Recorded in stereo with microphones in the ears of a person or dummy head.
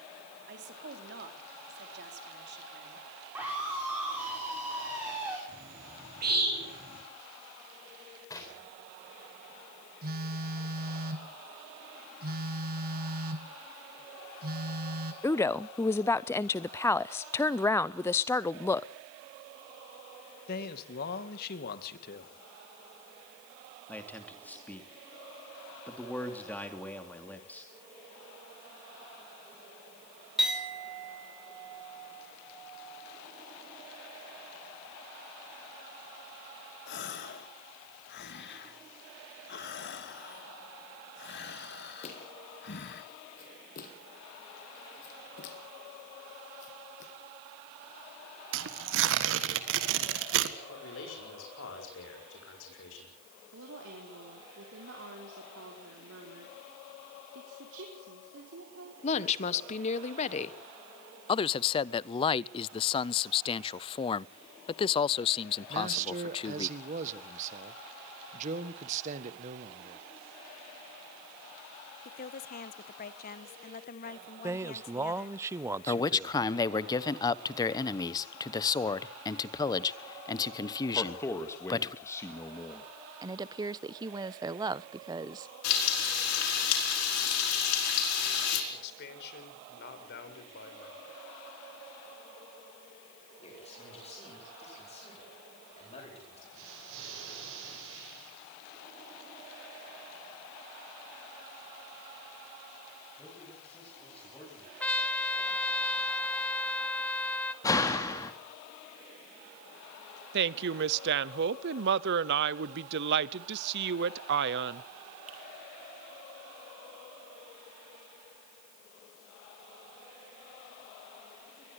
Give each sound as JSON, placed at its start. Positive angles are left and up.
{"t": 0.5, "sound": "a woman speaking", "side_deg": -60, "distance_m": 4.0}
{"t": 3.4, "sound": "a scream", "side_deg": -10, "distance_m": 5.0}
{"t": 5.5, "sound": "a bird", "side_deg": -50, "distance_m": 8.5}
{"t": 8.3, "sound": "knocking", "side_deg": 15, "distance_m": 4.0}
{"t": 10.0, "sound": "a phone buzzing", "side_deg": -50, "distance_m": 1.4}
{"t": 15.2, "sound": "a woman speaking", "side_deg": 10, "distance_m": 0.5}
{"t": 20.5, "sound": "a man speaking", "side_deg": 55, "distance_m": 2.5}
{"t": 23.9, "sound": "a man speaking", "side_deg": 5, "distance_m": 3.0}
{"t": 30.4, "sound": "a clink", "side_deg": 0, "distance_m": 5.0}
{"t": 36.9, "sound": "a gasp", "side_deg": 60, "distance_m": 2.0}
{"t": 42.0, "sound": "footsteps", "side_deg": 35, "distance_m": 3.5}
{"t": 48.5, "sound": "tearing paper", "side_deg": -75, "distance_m": 1.7}
{"t": 50.7, "sound": "a man speaking", "side_deg": 70, "distance_m": 6.5}
{"t": 53.5, "sound": "a woman speaking", "side_deg": -75, "distance_m": 4.5}
{"t": 59.0, "sound": "a woman speaking", "side_deg": 40, "distance_m": 1.5}
{"t": 61.3, "sound": "a man speaking", "side_deg": 30, "distance_m": 0.5}
{"t": 65.7, "sound": "a man speaking", "side_deg": -40, "distance_m": 1.5}
{"t": 72.0, "sound": "a woman speaking", "side_deg": 45, "distance_m": 1.5}
{"t": 74.4, "sound": "a man speaking", "side_deg": -15, "distance_m": 0.7}
{"t": 75.9, "sound": "a man speaking", "side_deg": 20, "distance_m": 1.0}
{"t": 81.0, "sound": "a man speaking", "side_deg": 15, "distance_m": 2.0}
{"t": 83.2, "sound": "a woman speaking", "side_deg": -25, "distance_m": 0.9}
{"t": 85.6, "sound": "frying", "side_deg": 80, "distance_m": 5.0}
{"t": 88.7, "sound": "a man speaking", "side_deg": 60, "distance_m": 5.0}
{"t": 93.4, "sound": "a man speaking", "side_deg": 30, "distance_m": 9.5}
{"t": 96.5, "sound": "an explosion", "side_deg": -75, "distance_m": 8.5}
{"t": 103.2, "sound": "a man speaking", "side_deg": 5, "distance_m": 9.0}
{"t": 104.8, "sound": "a trumpet", "side_deg": 10, "distance_m": 1.4}
{"t": 107.6, "sound": "a door slam", "side_deg": 15, "distance_m": 2.0}
{"t": 110.3, "sound": "a woman speaking", "side_deg": -65, "distance_m": 0.9}
{"t": 115.3, "sound": "a finger snap", "side_deg": -40, "distance_m": 4.0}